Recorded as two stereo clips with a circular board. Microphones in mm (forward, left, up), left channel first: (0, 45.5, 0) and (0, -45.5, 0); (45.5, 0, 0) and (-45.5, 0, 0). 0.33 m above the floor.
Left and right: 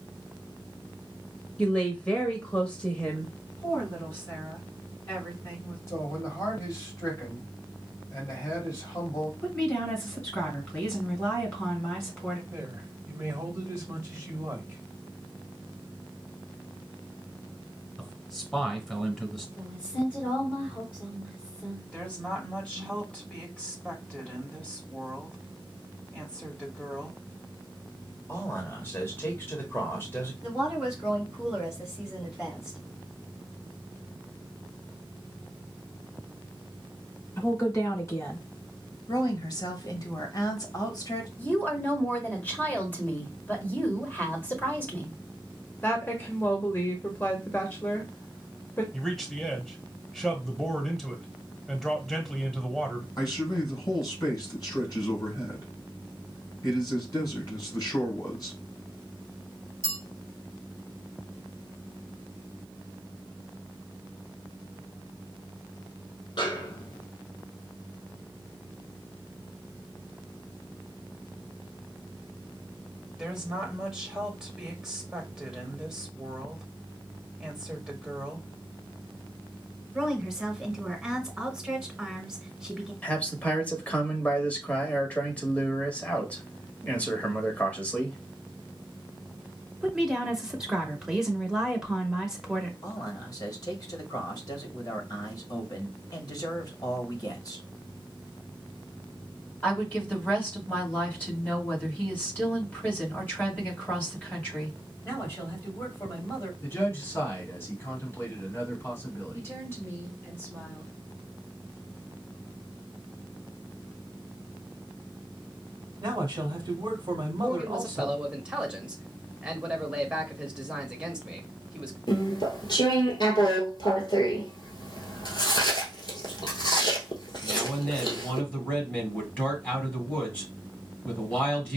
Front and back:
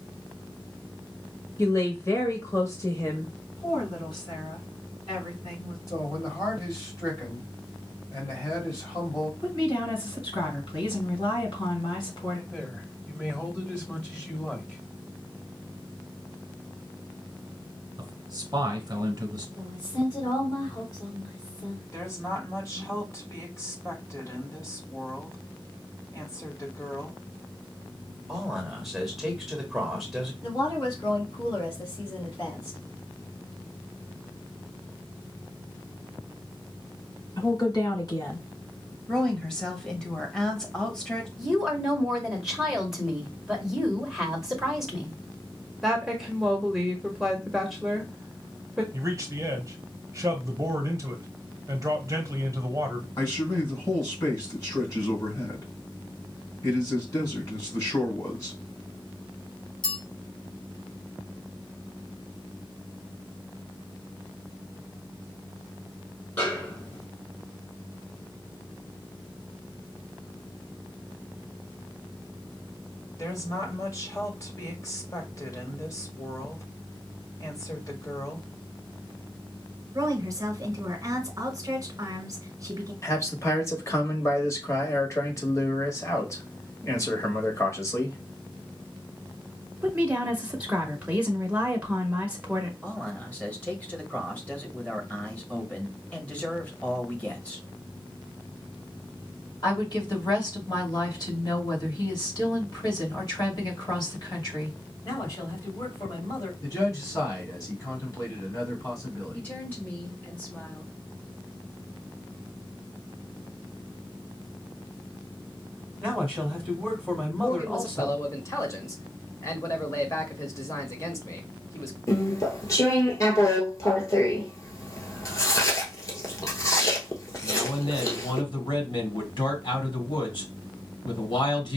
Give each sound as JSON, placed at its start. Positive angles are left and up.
{"t": 1.6, "sound": "a woman speaking", "azimuth_deg": 20, "distance_m": 1.0}
{"t": 3.6, "sound": "a woman speaking", "azimuth_deg": 25, "distance_m": 3.0}
{"t": 5.9, "sound": "a man speaking", "azimuth_deg": 45, "distance_m": 2.0}
{"t": 9.4, "sound": "a woman speaking", "azimuth_deg": 25, "distance_m": 2.5}
{"t": 12.5, "sound": "a man speaking", "azimuth_deg": -70, "distance_m": 1.6}
{"t": 18.0, "sound": "a man speaking", "azimuth_deg": 175, "distance_m": 1.3}
{"t": 19.6, "sound": "a woman speaking", "azimuth_deg": 25, "distance_m": 1.9}
{"t": 21.9, "sound": "a woman speaking", "azimuth_deg": 20, "distance_m": 1.5}
{"t": 28.3, "sound": "a man speaking", "azimuth_deg": 95, "distance_m": 1.2}
{"t": 30.4, "sound": "a woman speaking", "azimuth_deg": 35, "distance_m": 2.0}
{"t": 37.4, "sound": "a woman speaking", "azimuth_deg": 35, "distance_m": 2.5}
{"t": 39.1, "sound": "a woman speaking", "azimuth_deg": 80, "distance_m": 1.3}
{"t": 41.4, "sound": "a woman speaking", "azimuth_deg": 100, "distance_m": 1.3}
{"t": 45.8, "sound": "a woman speaking", "azimuth_deg": 95, "distance_m": 1.0}
{"t": 48.9, "sound": "a man speaking", "azimuth_deg": 175, "distance_m": 1.2}
{"t": 53.2, "sound": "a man speaking", "azimuth_deg": 45, "distance_m": 2.5}
{"t": 59.8, "sound": "a bell", "azimuth_deg": 35, "distance_m": 3.0}
{"t": 66.4, "sound": "a snare drum", "azimuth_deg": 65, "distance_m": 1.9}
{"t": 73.2, "sound": "a woman speaking", "azimuth_deg": -15, "distance_m": 1.3}
{"t": 79.9, "sound": "a woman speaking", "azimuth_deg": -165, "distance_m": 1.2}
{"t": 83.0, "sound": "a man speaking", "azimuth_deg": 25, "distance_m": 1.1}
{"t": 89.8, "sound": "a woman speaking", "azimuth_deg": -160, "distance_m": 0.8}
{"t": 92.8, "sound": "a man speaking", "azimuth_deg": 70, "distance_m": 1.2}
{"t": 99.6, "sound": "a woman speaking", "azimuth_deg": 25, "distance_m": 1.9}
{"t": 105.0, "sound": "a man speaking", "azimuth_deg": 35, "distance_m": 1.9}
{"t": 106.6, "sound": "a man speaking", "azimuth_deg": 35, "distance_m": 2.0}
{"t": 109.3, "sound": "a woman speaking", "azimuth_deg": 50, "distance_m": 1.4}
{"t": 116.0, "sound": "a man speaking", "azimuth_deg": -85, "distance_m": 1.2}
{"t": 117.4, "sound": "a man speaking", "azimuth_deg": -20, "distance_m": 1.1}
{"t": 122.1, "sound": "chewing", "azimuth_deg": 55, "distance_m": 1.0}
{"t": 127.4, "sound": "a man speaking", "azimuth_deg": 20, "distance_m": 1.9}